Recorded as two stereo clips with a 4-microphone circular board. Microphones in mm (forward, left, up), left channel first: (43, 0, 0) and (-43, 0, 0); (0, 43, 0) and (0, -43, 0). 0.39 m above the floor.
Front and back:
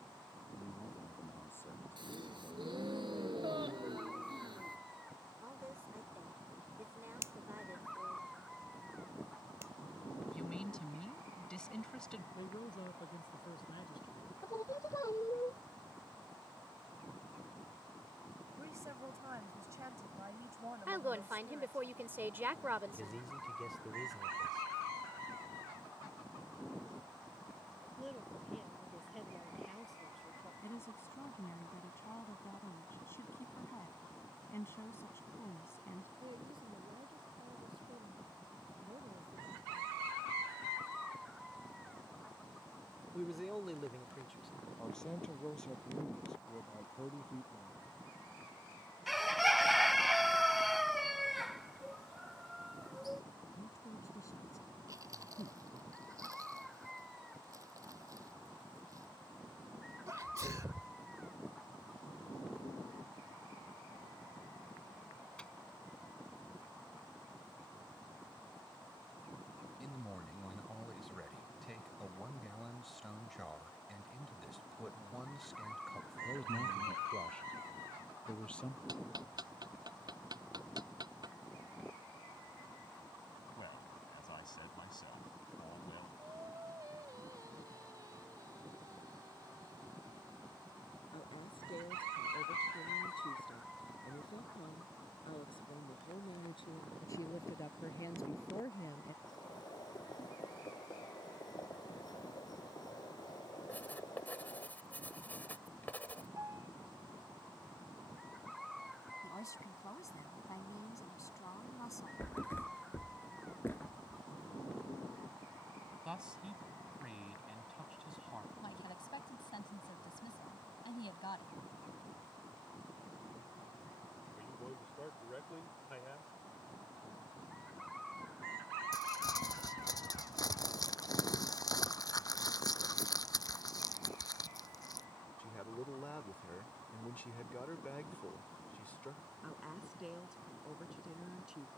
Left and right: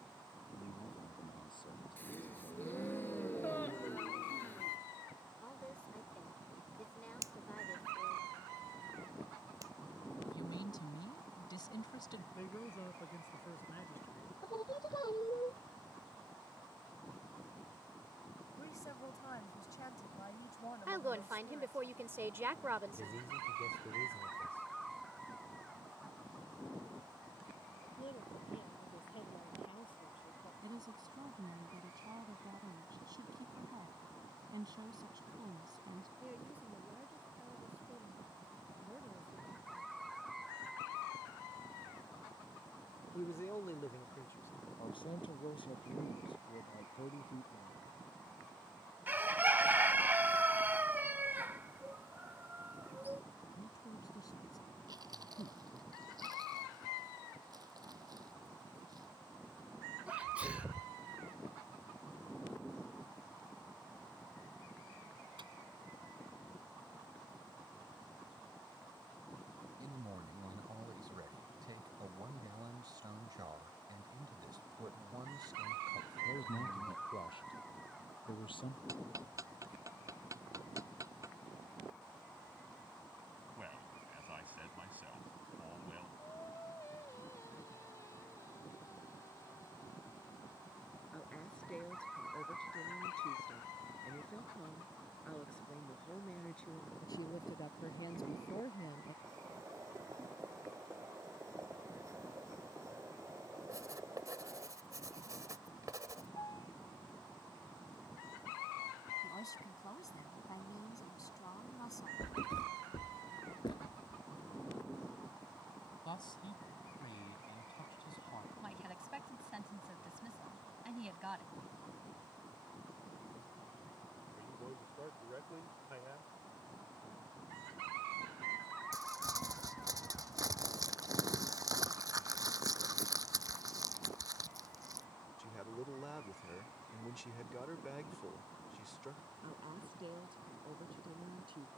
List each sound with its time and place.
0.5 s a man speaking: 65° left
2.0 s a gasp: 155° left
5.4 s a woman speaking: 150° left
7.2 s a finger snap: 130° right
10.3 s a woman speaking: 80° left
12.3 s a man speaking: 25° left
14.4 s singing: 50° left
18.6 s a woman speaking: 130° left
20.9 s a woman speaking: 130° right
22.9 s a man speaking: 95° right
28.0 s a woman speaking: 90° left
30.6 s a woman speaking: 60° right
36.2 s a woman speaking: 160° right
43.1 s a man speaking: 90° left
44.8 s a man speaking: 85° left
49.1 s a bird: 95° right
53.5 s a woman speaking: 50° left
54.9 s chewing: 130° right
60.1 s a sneeze: 155° right
65.4 s a microwave: 80° right
69.8 s a man speaking: 90° right
76.2 s a man speaking: 80° left
78.9 s ticking: 140° right
83.6 s a man speaking: 20° right
86.2 s singing: 140° left
91.1 s a woman speaking: 10° left
97.0 s a woman speaking: 50° left
99.2 s boiling: 35° right
103.7 s writing: 60° right
106.4 s a piano: 130° left
109.2 s a woman speaking: 50° left
112.2 s a thud: 65° left
116.0 s a man speaking: 100° left
118.6 s a woman speaking: 15° right
124.3 s a man speaking: 70° right
128.9 s crumpling: 45° right
135.4 s a man speaking: 5° right
139.4 s a woman speaking: 100° right